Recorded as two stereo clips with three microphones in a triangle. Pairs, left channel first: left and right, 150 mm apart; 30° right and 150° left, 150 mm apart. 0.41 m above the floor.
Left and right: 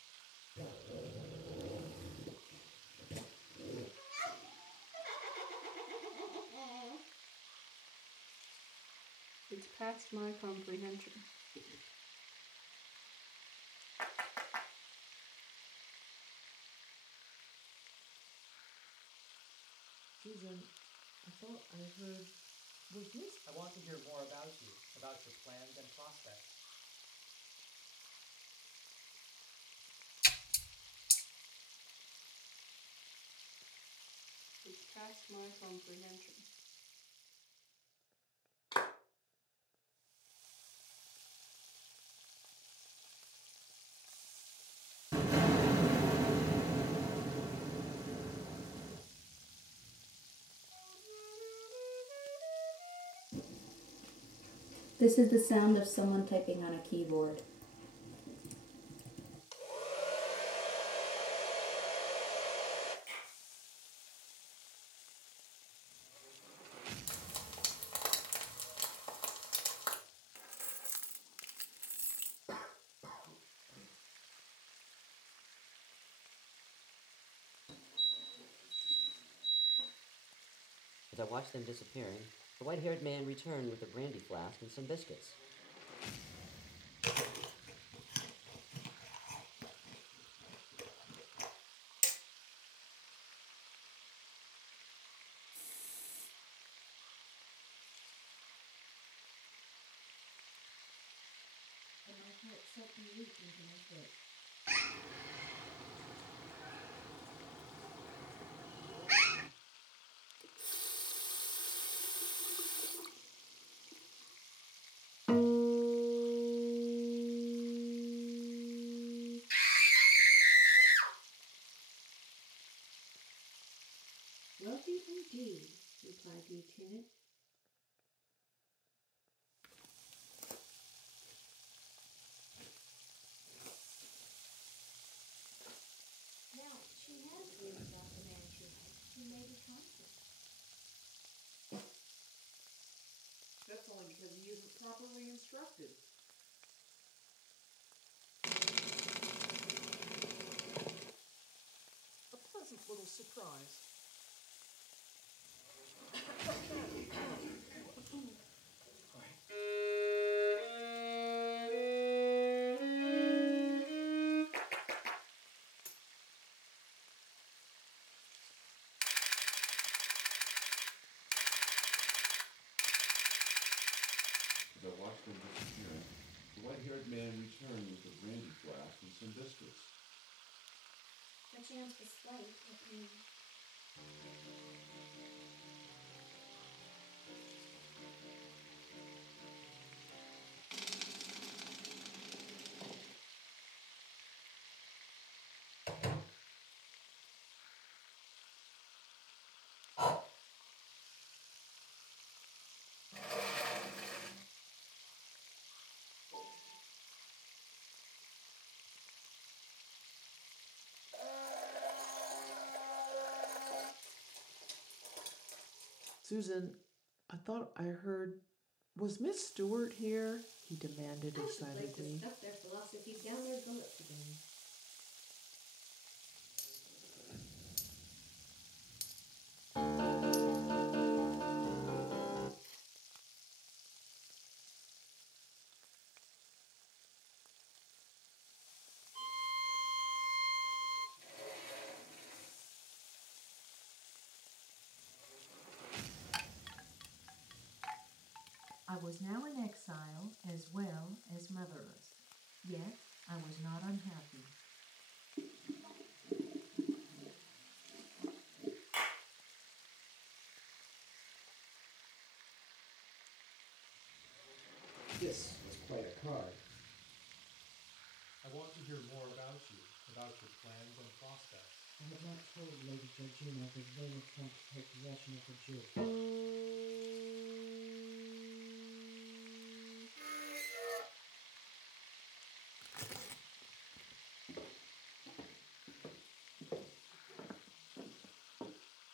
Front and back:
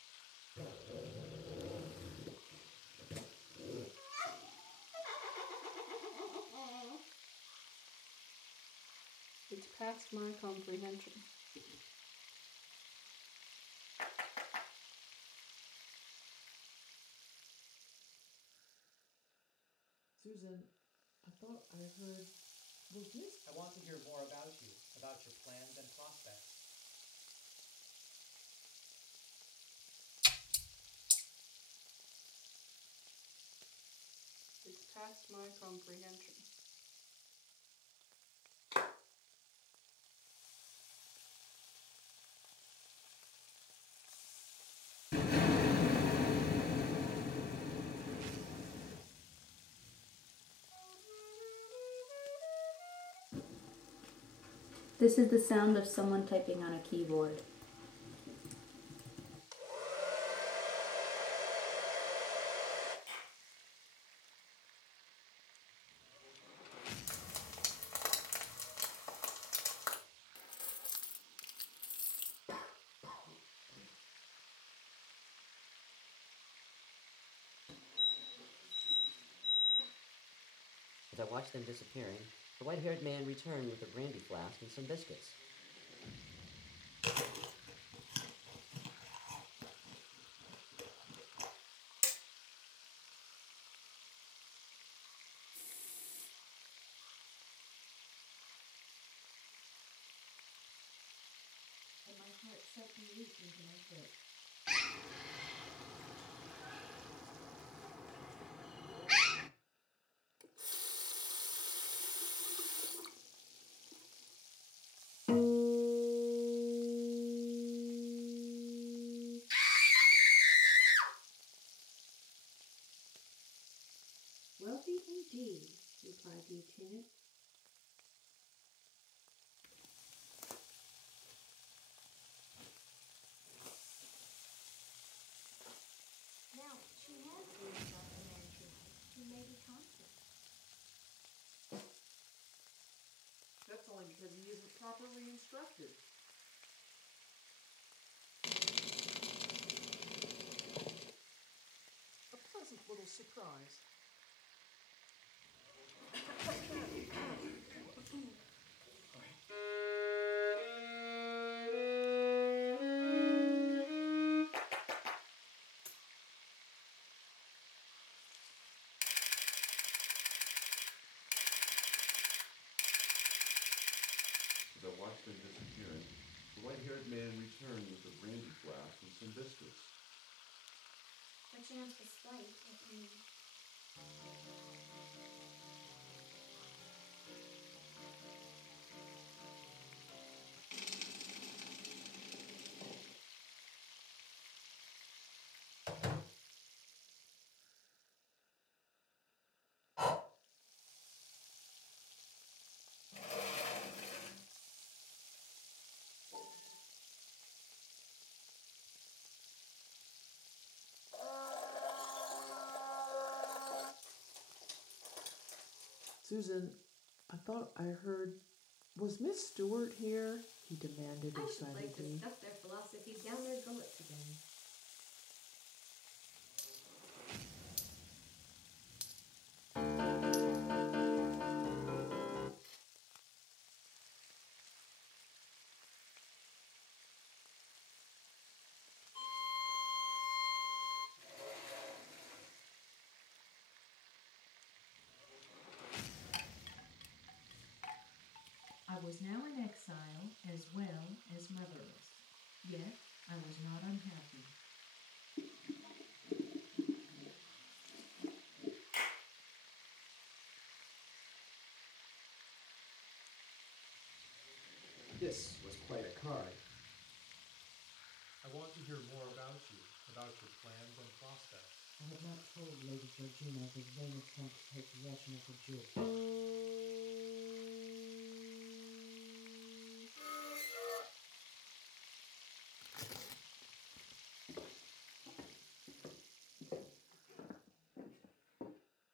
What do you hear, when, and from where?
0.6 s a zipper: 55° left, 6 m
4.0 s laughter: 75° left, 6.5 m
9.5 s a woman speaking: 55° right, 1.1 m
11.6 s chewing: 5° left, 3 m
14.0 s a clap: 15° left, 2 m
20.2 s a woman speaking: 25° right, 1.2 m
23.5 s a man speaking: 30° right, 2.0 m
30.2 s a splash: 90° left, 0.6 m
34.6 s a woman speaking: 70° left, 1.9 m
38.7 s a clap: 120° left, 1.4 m
45.1 s an explosion: 20° right, 2.5 m
50.7 s a flute: 60° right, 0.9 m
53.3 s typing on a keyboard: 55° left, 1.3 m
59.5 s a hair dryer: 95° left, 1.3 m
63.1 s a clap: 85° left, 6 m
67.1 s frying: 40° left, 1.8 m
70.3 s keys jangling: 35° right, 0.5 m
72.5 s a cough: 35° left, 1.8 m
77.7 s a fire alarm: 55° left, 2.5 m
81.1 s a man speaking: 110° left, 0.9 m
87.0 s chewing: 100° left, 1.5 m
92.0 s hammering: 80° left, 1.5 m
95.5 s a hiss: 5° right, 2 m
102.0 s a woman speaking: 80° left, 5 m
104.7 s a bird: 130° right, 0.5 m
110.4 s a running tap: 120° left, 0.6 m
115.3 s a guitar: 5° left, 3 m
119.5 s a scream: 90° left, 2.5 m
124.6 s a woman speaking: 85° left, 6.5 m
129.6 s footsteps: 10° right, 0.7 m; by 135.8 s 95° left, 6.5 m
136.5 s a woman speaking: 70° left, 4.5 m
141.7 s a snare drum: 65° left, 6 m
143.7 s a woman speaking: 75° left, 6.5 m
148.4 s frying: 15° left, 0.6 m
152.3 s a woman speaking: 120° left, 1.0 m
156.0 s throat clearing: 40° left, 1.8 m
159.5 s a violin: 80° left, 6 m
164.5 s a clap: 95° left, 5.5 m
165.8 s a dropped coin: 100° left, 1.1 m
169.0 s a camera shutter: 5° left, 0.8 m
174.8 s a man speaking: 50° left, 4 m
181.5 s a woman speaking: 70° left, 7 m
183.9 s a piano: 70° left, 5 m
190.7 s frying: straight ahead, 2 m
195.9 s a door slam: 90° left, 1.5 m
200.0 s breathing: 65° left, 1.6 m
203.1 s a sliding door: 5° left, 1.2 m
206.3 s a piano: 75° left, 6 m
211.1 s a blender: 90° right, 0.6 m
214.0 s frying: 75° left, 6.5 m
216.2 s a woman speaking: straight ahead, 0.8 m
221.3 s a woman speaking: 55° left, 5.5 m
226.6 s a dropped coin: 65° left, 0.8 m
229.8 s a piano: 45° left, 1.1 m
232.6 s a camera shutter: 65° left, 7 m
239.2 s a violin: 80° right, 1.0 m
241.2 s a sliding door: 80° left, 6.5 m
246.3 s a chime: straight ahead, 0.7 m
248.9 s a woman speaking: 20° right, 3 m
255.4 s boiling: 35° right, 0.7 m
258.9 s a clap: 10° right, 2.5 m
265.2 s a man speaking: 55° left, 5.5 m
268.4 s a man speaking: 65° left, 2 m
272.0 s a woman speaking: 70° left, 4.5 m
276.0 s a guitar: 90° left, 4 m
280.2 s a squeak: 85° right, 1.1 m
282.8 s tearing paper: 25° left, 0.5 m
284.5 s footsteps: 50° left, 2.5 m; by 288.8 s 10° right, 2 m